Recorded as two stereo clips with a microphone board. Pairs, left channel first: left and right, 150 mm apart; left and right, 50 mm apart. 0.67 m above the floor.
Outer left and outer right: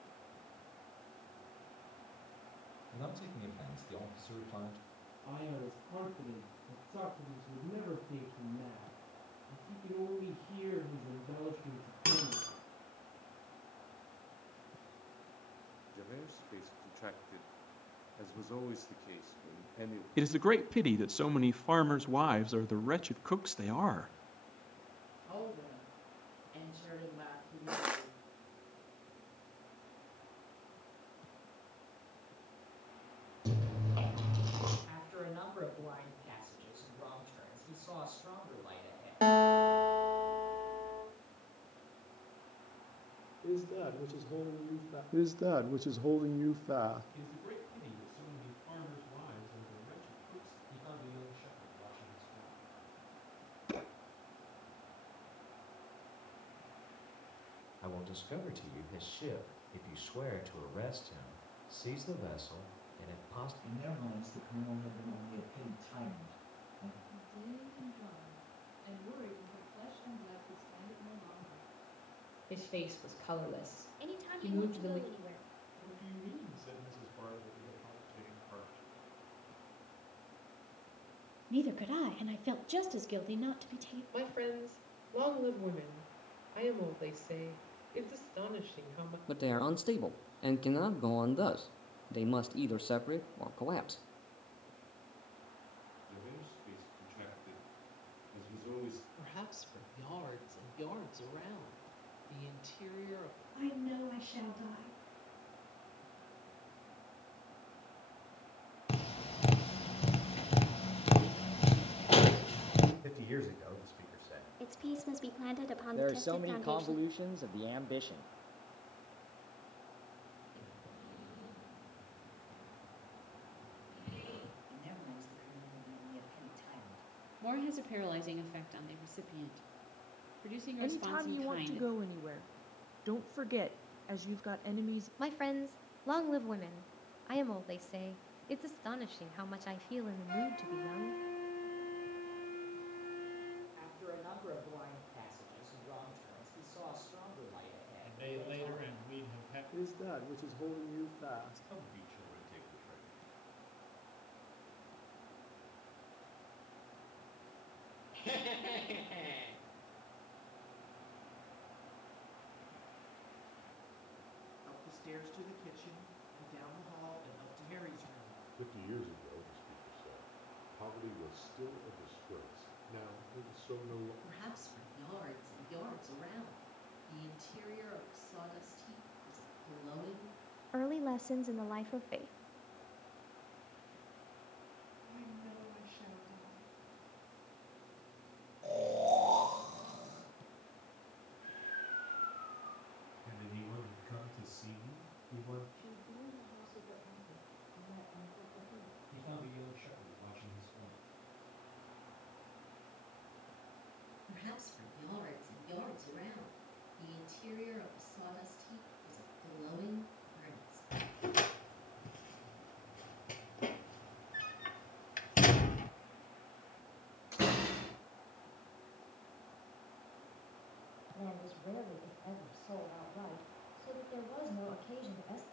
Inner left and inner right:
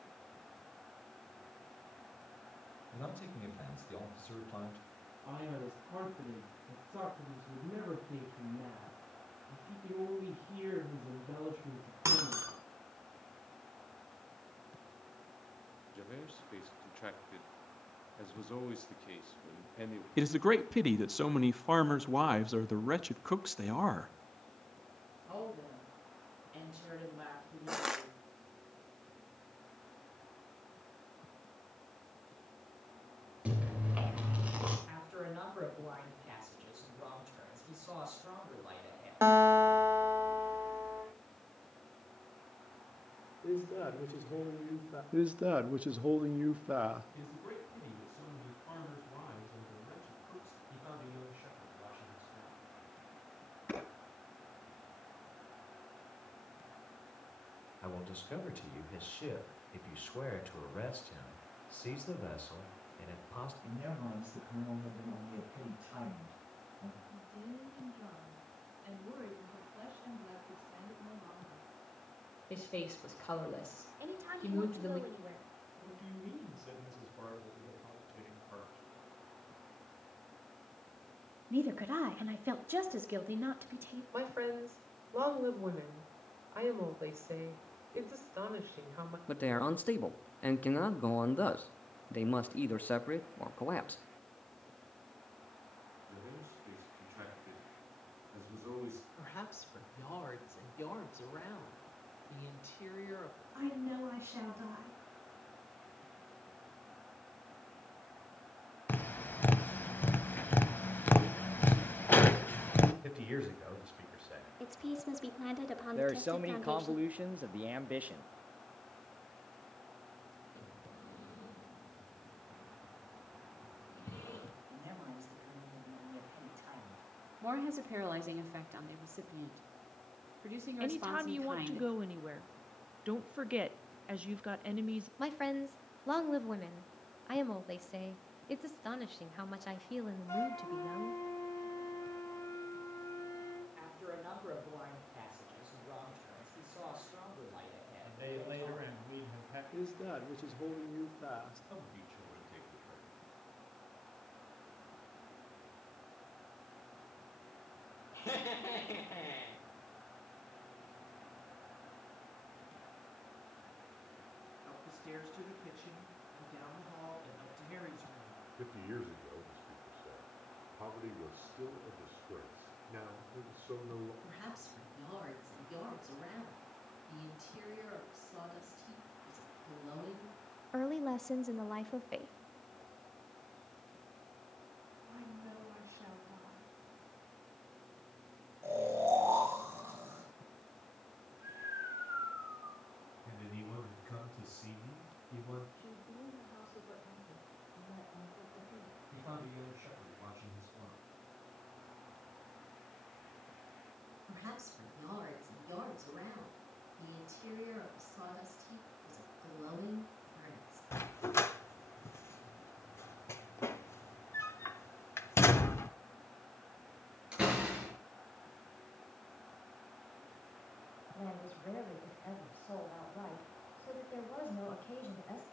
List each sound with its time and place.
2.9 s a man speaking: 35° left (ahead or behind), 4 m
5.2 s a man speaking: 40° right (ahead or behind), 9 m
12.1 s breaking glass: 85° right, 3.5 m
15.9 s a man speaking: 20° left (ahead or behind), 1.0 m
20.2 s a man speaking: 5° right (ahead or behind), 0.5 m
25.3 s a woman speaking: 10° right (ahead or behind), 9 m
27.7 s crushing: 10° right (ahead or behind), 0.9 m
33.5 s chewing: 25° right (ahead or behind), 3.5 m
34.9 s a man speaking: 10° right (ahead or behind), 8.5 m
39.2 s a guitar: 65° right (ahead or behind), 1.5 m
43.4 s a man speaking: 45° left (ahead or behind), 2.5 m
45.1 s a man speaking: 25° right (ahead or behind), 0.7 m
47.1 s a man speaking: 50° left (ahead or behind), 5 m
50.7 s a man speaking: 30° right (ahead or behind), 3.5 m
53.7 s a clap: 35° left (ahead or behind), 9 m
57.8 s a man speaking: 30° left (ahead or behind), 3 m
63.6 s a man speaking: 20° right (ahead or behind), 7.5 m
67.1 s a woman speaking: 25° right (ahead or behind), 7 m
72.5 s a woman speaking: 45° left (ahead or behind), 1.9 m
74.0 s a woman speaking: 60° right (ahead or behind), 2.0 m
75.8 s a man speaking: 5° right (ahead or behind), 5 m
81.5 s a woman speaking: 50° right (ahead or behind), 1.4 m
84.1 s a woman speaking: 65° right (ahead or behind), 2 m
89.3 s a man speaking: 35° left (ahead or behind), 0.8 m
96.1 s a man speaking: 65° right (ahead or behind), 5 m
99.2 s a woman speaking: 60° left (ahead or behind), 2.5 m
103.5 s a woman speaking: 55° right (ahead or behind), 7 m
108.9 s tapping: 40° left (ahead or behind), 0.6 m
113.0 s a man speaking: 20° right (ahead or behind), 2.5 m
114.6 s a woman speaking: centre (ahead or behind), 1.5 m
116.0 s a man speaking: 30° right (ahead or behind), 0.5 m
120.5 s breathing: 65° left (ahead or behind), 3.5 m
124.7 s a man speaking: 75° right (ahead or behind), 3.5 m
127.4 s a woman speaking: 60° right (ahead or behind), 1.5 m
130.8 s a woman speaking: 25° right (ahead or behind), 0.6 m
135.2 s a woman speaking: centre (ahead or behind), 0.8 m
140.3 s a flute: 75° left (ahead or behind), 1.2 m
143.8 s a man speaking: 20° right (ahead or behind), 2.5 m
148.0 s a man speaking: 70° right (ahead or behind), 3 m
149.7 s a man speaking: 20° left (ahead or behind), 1.5 m
151.7 s a man speaking: 5° right (ahead or behind), 4.5 m
158.1 s laughter: 65° left (ahead or behind), 3 m
164.7 s a man speaking: centre (ahead or behind), 8 m
168.6 s a man speaking: 50° right (ahead or behind), 1.7 m
174.2 s a woman speaking: centre (ahead or behind), 8 m
180.7 s a woman speaking: 5° left (ahead or behind), 0.7 m
185.1 s a woman speaking: 70° right (ahead or behind), 4 m
188.6 s snoring: 55° right (ahead or behind), 5 m
193.2 s a man speaking: 20° left (ahead or behind), 5 m
195.8 s a woman speaking: 65° left (ahead or behind), 2.5 m
199.1 s a man speaking: 75° right (ahead or behind), 5.5 m
204.3 s a woman speaking: 75° right (ahead or behind), 7 m
210.9 s a dog barking: 60° left (ahead or behind), 0.6 m
217.3 s a door slam: 20° right (ahead or behind), 8 m
221.2 s a woman speaking: 40° left (ahead or behind), 3 m